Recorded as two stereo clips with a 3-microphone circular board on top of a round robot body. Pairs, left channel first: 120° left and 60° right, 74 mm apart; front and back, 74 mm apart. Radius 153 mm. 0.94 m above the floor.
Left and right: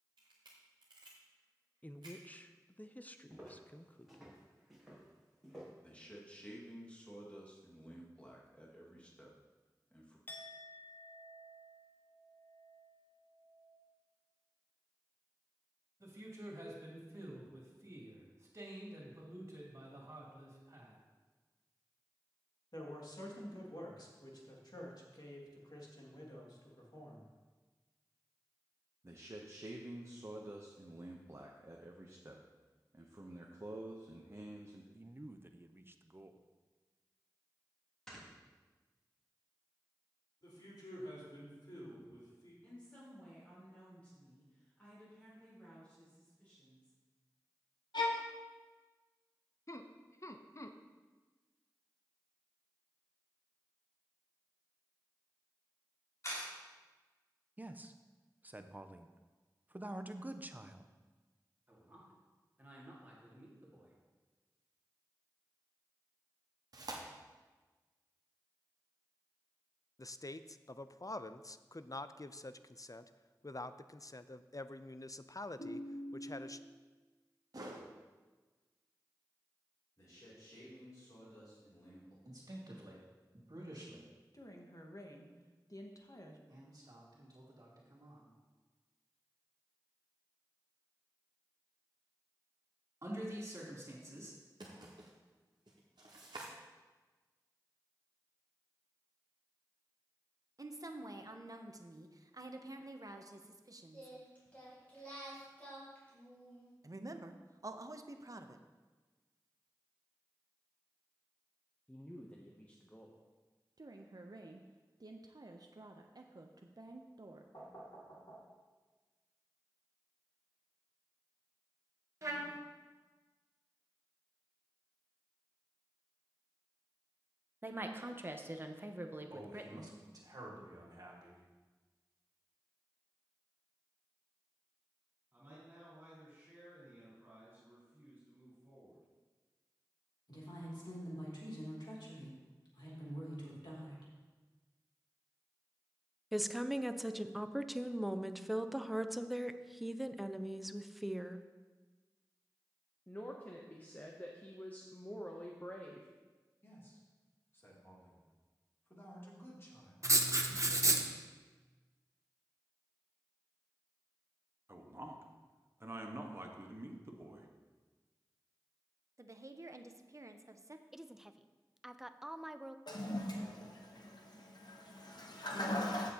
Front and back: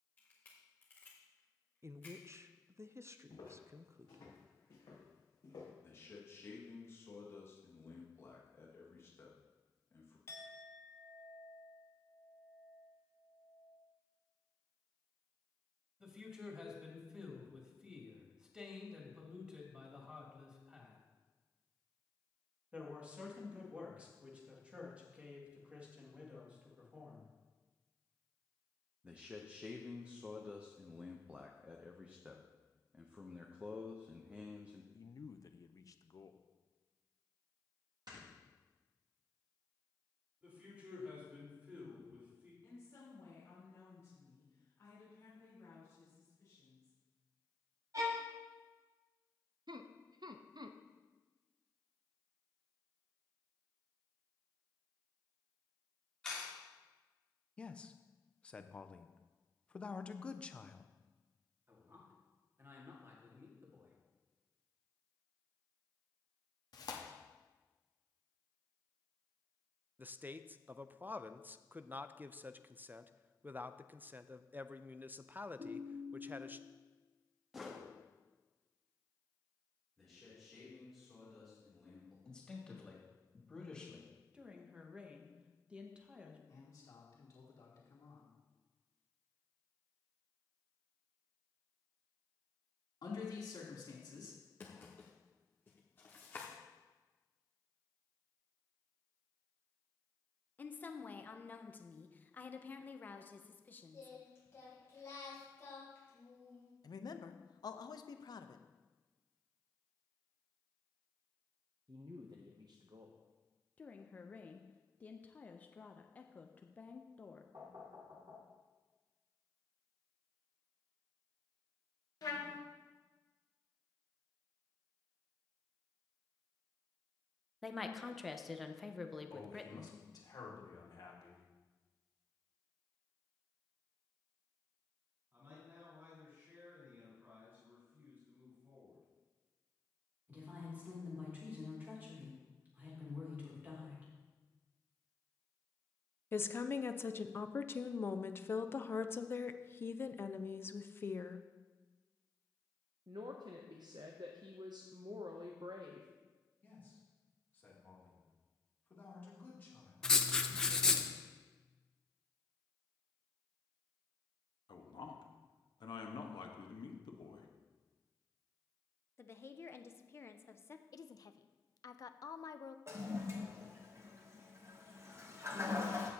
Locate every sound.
0.2 s a camera shutter: 65° right, 0.8 m
1.8 s a woman speaking: 175° left, 0.6 m
3.3 s footsteps: 20° left, 2.5 m; by 5.7 s 35° left, 4.5 m
5.8 s a man speaking: 50° left, 1.8 m
10.3 s a clink: 55° left, 1.0 m
16.0 s a man speaking: 105° right, 2.5 m
22.7 s a man speaking: 110° left, 2 m
29.0 s a man speaking: 105° right, 0.8 m
34.9 s a man speaking: 10° right, 0.7 m
38.1 s snoring: 160° right, 3 m
40.4 s a man speaking: 110° left, 4 m
42.6 s a woman speaking: 50° left, 3 m
47.9 s a violin: 135° left, 0.8 m
49.7 s laughter: 165° left, 0.7 m
56.2 s a camera shutter: 80° left, 3.5 m
57.6 s a man speaking: 50° right, 0.7 m
61.7 s a man speaking: 125° right, 1.9 m
66.7 s tearing paper: 30° right, 0.9 m
70.0 s a man speaking: 125° left, 0.5 m
75.6 s a ringtone: 135° left, 1.2 m
77.5 s a whoosh: 95° right, 1.1 m
80.0 s a man speaking: 90° left, 3 m
82.2 s a man speaking: 80° right, 2 m
84.3 s a woman speaking: 110° left, 1.4 m
86.5 s a man speaking: 25° right, 2 m
93.0 s a man speaking: 15° right, 3 m
94.6 s a drawer: 60° right, 0.6 m
100.6 s a woman speaking: 60° right, 1.0 m
103.9 s singing: 55° left, 3.5 m
106.8 s a man speaking: 20° right, 0.8 m
111.9 s a man speaking: 170° right, 0.8 m
113.8 s a woman speaking: 65° right, 0.7 m
117.5 s knocking: 145° left, 2.5 m
122.2 s a trumpet: 20° right, 1.4 m
127.6 s a woman speaking: 90° right, 1.0 m
129.3 s a man speaking: 30° right, 2 m
135.3 s a man speaking: 125° right, 4 m
140.3 s a woman speaking: 115° left, 3 m
146.3 s a woman speaking: 30° left, 0.6 m
153.1 s a woman speaking: 175° right, 0.7 m
156.6 s a man speaking: 65° left, 2.5 m
160.0 s writing: 80° right, 1.0 m
164.7 s a man speaking: 5° right, 1.2 m
169.2 s a woman speaking: 40° right, 0.8 m
170.9 s a woman speaking: 25° left, 0.6 m
172.9 s a toilet flushing: 130° left, 1.1 m